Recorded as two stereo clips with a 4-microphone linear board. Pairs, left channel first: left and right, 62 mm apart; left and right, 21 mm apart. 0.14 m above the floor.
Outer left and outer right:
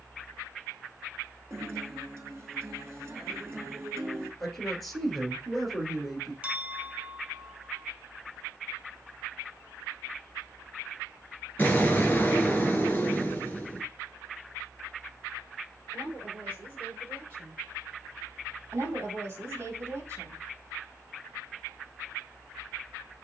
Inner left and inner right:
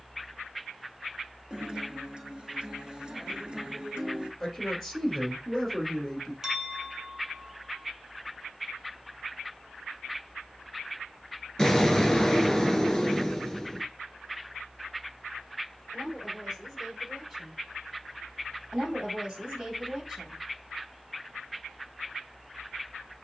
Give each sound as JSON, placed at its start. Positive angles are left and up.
{"t": 1.5, "sound": "a guitar", "side_deg": -45, "distance_m": 1.0}
{"t": 4.4, "sound": "a man speaking", "side_deg": 5, "distance_m": 2.0}
{"t": 6.4, "sound": "a clink", "side_deg": -20, "distance_m": 1.8}
{"t": 11.6, "sound": "an explosion", "side_deg": 25, "distance_m": 2.5}
{"t": 15.9, "sound": "a woman speaking", "side_deg": -25, "distance_m": 2.5}
{"t": 18.7, "sound": "a woman speaking", "side_deg": -40, "distance_m": 2.5}